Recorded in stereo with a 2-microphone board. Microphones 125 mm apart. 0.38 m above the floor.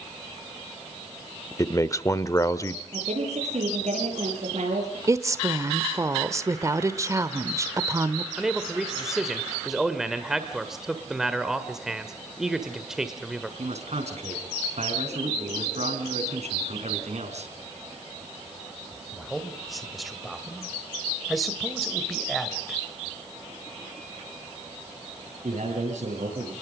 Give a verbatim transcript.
It makes one drowsy. I didn't succeed in getting a glimpse of my old... Its brand falls without a challenge upon the... Unable to reach a decision, his own men and Hagthorpe's took the matter off his hands, eager to give chase to Reaver. You must concentrate by resolutely withdrawing your attention from everything else. Well, said Mister Bowden, I suppose it would be added. You have it on the same opening.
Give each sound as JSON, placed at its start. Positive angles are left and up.
{"t": 1.6, "sound": "a man speaking", "side_deg": 25, "distance_m": 0.9}
{"t": 2.9, "sound": "a woman speaking", "side_deg": -70, "distance_m": 8.0}
{"t": 5.1, "sound": "a woman speaking", "side_deg": -25, "distance_m": 1.0}
{"t": 8.4, "sound": "a man speaking", "side_deg": -5, "distance_m": 1.5}
{"t": 13.6, "sound": "a man speaking", "side_deg": -70, "distance_m": 4.0}
{"t": 19.1, "sound": "a man speaking", "side_deg": 0, "distance_m": 2.0}
{"t": 25.4, "sound": "a man speaking", "side_deg": -75, "distance_m": 8.0}